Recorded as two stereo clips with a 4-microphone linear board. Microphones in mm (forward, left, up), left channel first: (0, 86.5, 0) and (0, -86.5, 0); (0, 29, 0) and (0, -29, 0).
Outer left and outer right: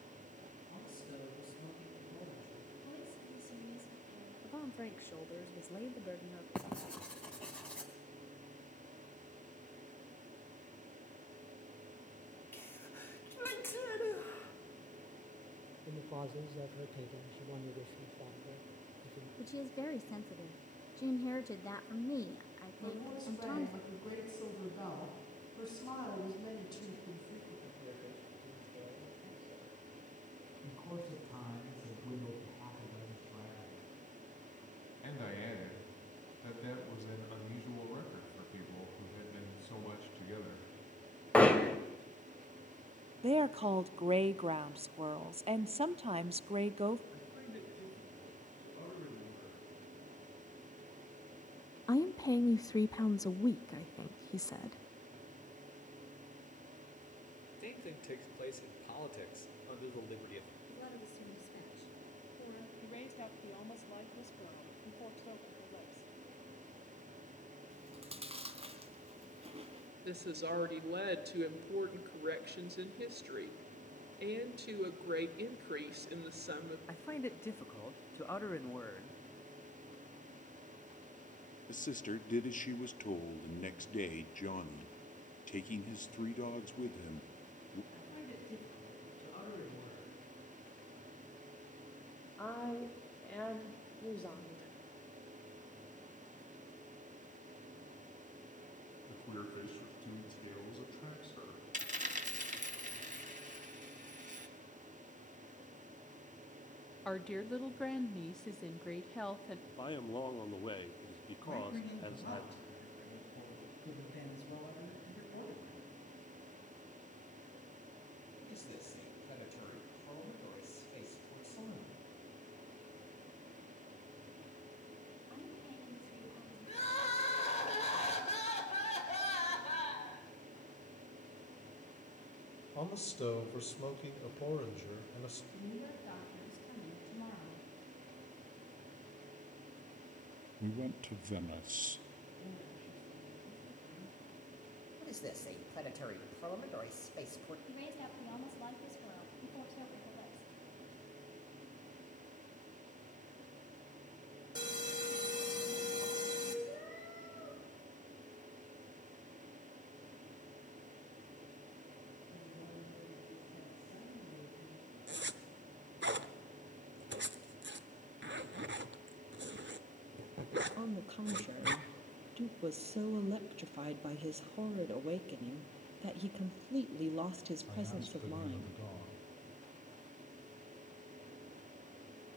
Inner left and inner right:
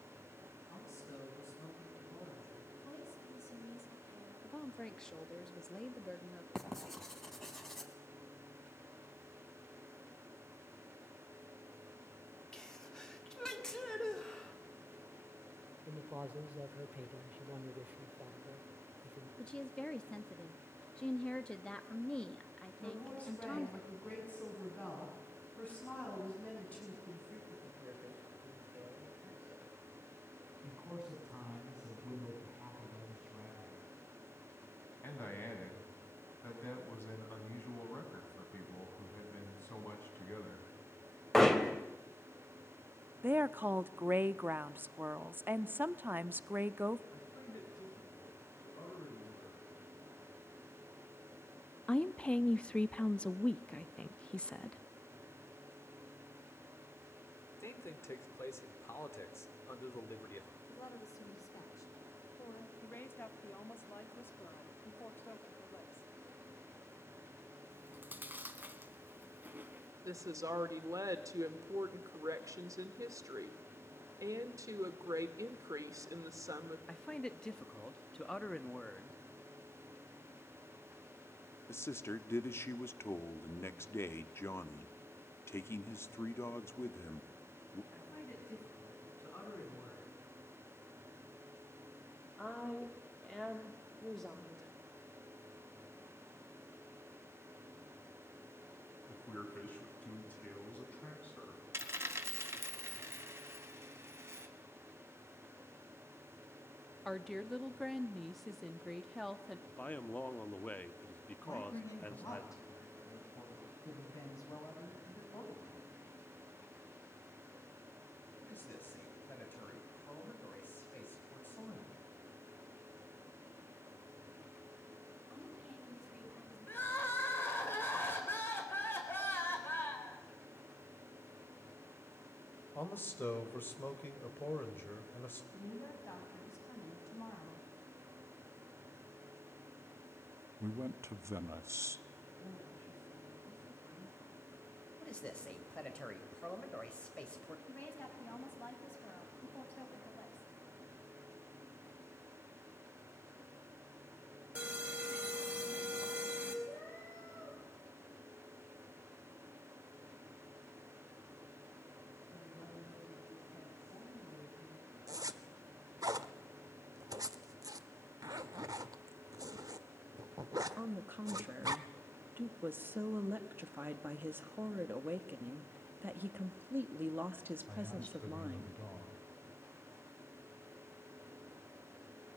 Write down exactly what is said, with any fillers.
Upon Frank's shoulders was laid the burden of In the pauses of her painting, she wondered if he thought of her. But she is very sensitive. She inherited that from me, I think. Her voice rang like a great silver bell. Her smile was many-toothed and frequent. In course of time, it had dwindled to half a dozen stragglers. And I added that that was an unusual record for people who had been so much together. They are called gray ground squirrels, and sometimes gray gophers. I am paying you three pounds a week, I think, he said. Anything takes place in politics under the liberty of... What is some sketch? Or he raised up the almost lifeless girl and forced open her legs. This has already led to important corrections in history and to a great increase in the sum of... I find it difficult to utter in words. The sister did as she was told, and next day, Johnny, taking his three dogs with him... I find it difficult to utter in words. I am resigned. The queer fish with keen scales attracts her. Our dear little grandniece is in great health, and I am long on the way because, as I... Is this a planetary probe or a spaceport sign? I'm paying you three pounds. On the stove were smoking a porringer and a... The New York doctor is coming tomorrow. We went to Venice. What is this, a planetary parliament or a spaceport? He raised up the almost lifeless girl and forced open her legs. On the contrary, Duke was so electrified by his horrid awakening that he completely lost his presence of mind.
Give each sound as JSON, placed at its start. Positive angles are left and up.
{"t": 0.7, "sound": "a man speaking", "side_deg": 55, "distance_m": 7.0}
{"t": 2.9, "sound": "a woman speaking", "side_deg": 50, "distance_m": 6.5}
{"t": 4.4, "sound": "a woman speaking", "side_deg": 10, "distance_m": 1.1}
{"t": 6.5, "sound": "writing", "side_deg": 5, "distance_m": 3.0}
{"t": 12.5, "sound": "a sneeze", "side_deg": 10, "distance_m": 2.0}
{"t": 15.8, "sound": "a man speaking", "side_deg": -25, "distance_m": 1.9}
{"t": 19.4, "sound": "a woman speaking", "side_deg": 20, "distance_m": 0.7}
{"t": 22.8, "sound": "a woman speaking", "side_deg": 25, "distance_m": 7.5}
{"t": 27.6, "sound": "a man speaking", "side_deg": -25, "distance_m": 3.0}
{"t": 30.6, "sound": "a man speaking", "side_deg": -10, "distance_m": 5.5}
{"t": 35.0, "sound": "a man speaking", "side_deg": 40, "distance_m": 5.5}
{"t": 41.3, "sound": "hammering", "side_deg": 5, "distance_m": 2.0}
{"t": 43.2, "sound": "a woman speaking", "side_deg": -35, "distance_m": 0.7}
{"t": 47.1, "sound": "a man speaking", "side_deg": 85, "distance_m": 8.0}
{"t": 51.9, "sound": "a woman speaking", "side_deg": 20, "distance_m": 0.5}
{"t": 57.6, "sound": "a man speaking", "side_deg": 50, "distance_m": 2.0}
{"t": 60.7, "sound": "a woman speaking", "side_deg": 70, "distance_m": 2.0}
{"t": 62.8, "sound": "a woman speaking", "side_deg": 40, "distance_m": 1.4}
{"t": 67.7, "sound": "chewing", "side_deg": -35, "distance_m": 1.1}
{"t": 70.0, "sound": "a woman speaking", "side_deg": -65, "distance_m": 1.8}
{"t": 76.9, "sound": "a man speaking", "side_deg": 15, "distance_m": 1.0}
{"t": 81.7, "sound": "a man speaking", "side_deg": 45, "distance_m": 1.1}
{"t": 87.9, "sound": "a man speaking", "side_deg": 40, "distance_m": 8.5}
{"t": 92.4, "sound": "a woman speaking", "side_deg": 10, "distance_m": 1.9}
{"t": 99.1, "sound": "a man speaking", "side_deg": 25, "distance_m": 5.5}
{"t": 101.7, "sound": "a dropped coin", "side_deg": -45, "distance_m": 2.0}
{"t": 107.0, "sound": "a woman speaking", "side_deg": 5, "distance_m": 1.0}
{"t": 109.7, "sound": "a man speaking", "side_deg": 25, "distance_m": 0.9}
{"t": 111.4, "sound": "a man speaking", "side_deg": 70, "distance_m": 5.5}
{"t": 118.4, "sound": "a man speaking", "side_deg": 35, "distance_m": 5.5}
{"t": 125.3, "sound": "a woman speaking", "side_deg": -5, "distance_m": 5.0}
{"t": 126.7, "sound": "crying", "side_deg": 35, "distance_m": 3.5}
{"t": 132.8, "sound": "a man speaking", "side_deg": 35, "distance_m": 2.0}
{"t": 135.5, "sound": "a woman speaking", "side_deg": 50, "distance_m": 5.5}
{"t": 140.6, "sound": "a man speaking", "side_deg": -50, "distance_m": 0.7}
{"t": 142.3, "sound": "a woman speaking", "side_deg": 45, "distance_m": 5.5}
{"t": 145.0, "sound": "a man speaking", "side_deg": 20, "distance_m": 2.5}
{"t": 147.7, "sound": "a woman speaking", "side_deg": 35, "distance_m": 6.0}
{"t": 154.6, "sound": "an alarm", "side_deg": -25, "distance_m": 4.5}
{"t": 156.7, "sound": "a cat meowing", "side_deg": 50, "distance_m": 5.5}
{"t": 162.3, "sound": "a woman speaking", "side_deg": 75, "distance_m": 6.0}
{"t": 165.1, "sound": "a zipper", "side_deg": -85, "distance_m": 0.8}
{"t": 170.8, "sound": "a woman speaking", "side_deg": -35, "distance_m": 1.0}
{"t": 177.7, "sound": "a man speaking", "side_deg": 25, "distance_m": 3.5}